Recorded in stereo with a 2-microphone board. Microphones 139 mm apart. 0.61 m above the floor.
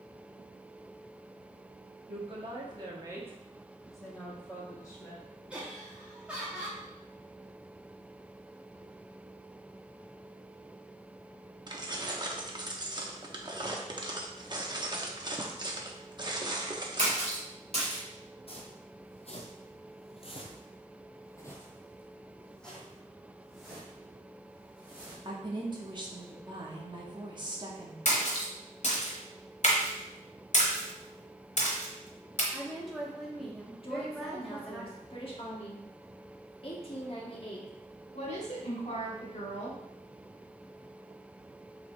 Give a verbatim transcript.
Look alive there, mate, zei nou de vogeltjesman. I've been in to wish them goodbye, my voice stiffened. I'm Angela Glenmead. I'm very glad now that I'm British Army. eighteen ninety-eight. What is it? Inquired the girl.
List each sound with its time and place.
2.1 s a woman speaking: 45° right (ahead or behind), 1.3 m; by 5.2 s 30° left (ahead or behind), 1.5 m
5.5 s laughter: 10° right (ahead or behind), 0.9 m
11.7 s keys jangling: 30° right (ahead or behind), 0.6 m
17.0 s a splash: 50° right (ahead or behind), 1.5 m
18.5 s footsteps: 45° left (ahead or behind), 1.2 m; by 25.1 s 5° right (ahead or behind), 2.5 m
25.2 s a woman speaking: 35° right (ahead or behind), 1.0 m
28.1 s a splash: 55° left (ahead or behind), 1.1 m
32.5 s a woman speaking: centre (ahead or behind), 1.1 m
33.8 s a woman speaking: 40° left (ahead or behind), 0.9 m
38.1 s a woman speaking: 55° left (ahead or behind), 1.7 m